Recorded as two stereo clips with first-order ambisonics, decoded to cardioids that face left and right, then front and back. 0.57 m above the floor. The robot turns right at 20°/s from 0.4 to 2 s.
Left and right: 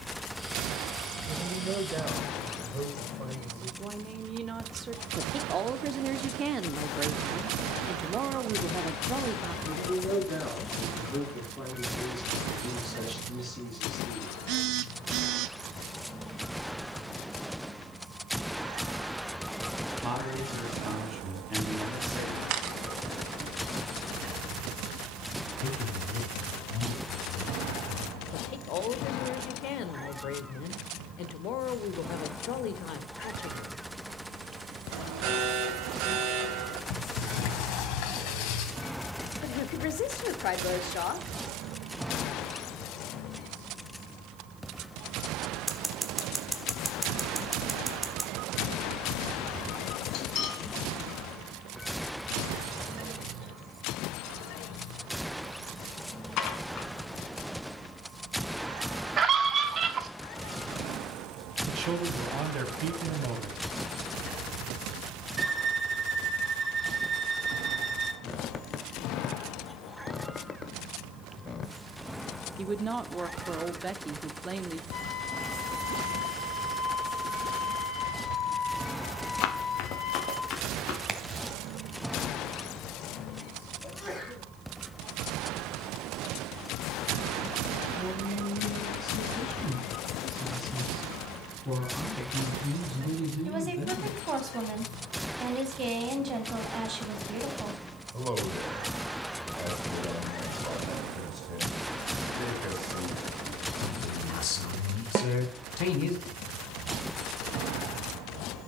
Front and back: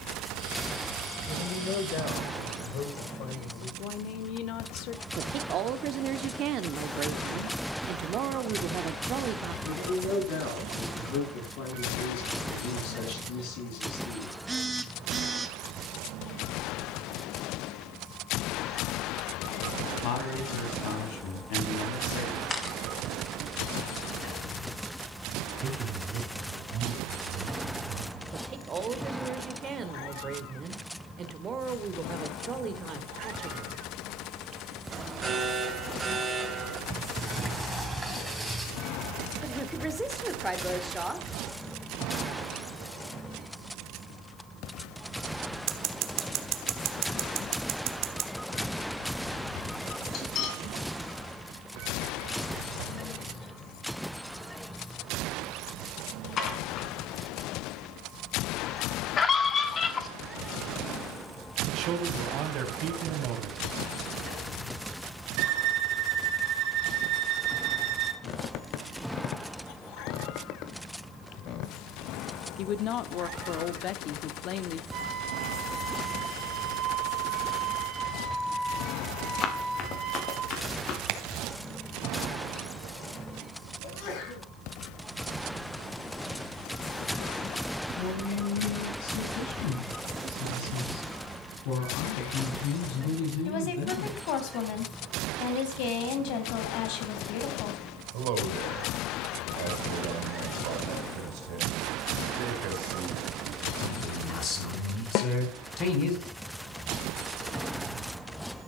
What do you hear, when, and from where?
1.3 s a man speaking: 40° right, 3 m; by 3.7 s 25° right, 3 m
3.8 s a woman speaking: 20° right, 1.6 m
5.2 s a woman speaking: 145° right, 1.0 m
9.6 s a man speaking: 5° left, 8.5 m
14.5 s a phone buzzing: 100° right, 0.9 m
20.0 s a man speaking: 10° right, 5 m
22.5 s a camera shutter: 75° right, 2 m
25.6 s a man speaking: 120° left, 4.5 m
28.3 s a woman speaking: 120° left, 1.8 m
34.9 s an alarm: 110° right, 2 m
36.9 s a sliding door: 95° left, 3 m
39.4 s a woman speaking: 95° left, 1.3 m
45.7 s scissors: 165° right, 1.4 m
50.1 s cutlery clinking: 50° left, 4 m
56.4 s dishes clattering: 55° left, 3.5 m
59.2 s a scream: 45° right, 1.4 m
61.7 s a man speaking: 140° right, 2.5 m
65.4 s a violin: 160° right, 2 m
68.2 s a squeak: 30° left, 0.8 m
72.6 s a woman speaking: 15° right, 0.8 m
74.9 s a flute: 130° left, 5 m
79.4 s running footsteps: 60° left, 3.5 m; by 81.0 s 40° left, 3.5 m
81.1 s a crack: 170° right, 2 m
83.8 s a sneeze: 5° left, 6.5 m
88.0 s a woman speaking: 5° left, 6 m
93.5 s a woman speaking: 20° right, 3.5 m
98.1 s a man speaking: 175° right, 3.5 m
103.8 s a man speaking: 60° left, 5 m
105.2 s a snare drum: 30° right, 0.9 m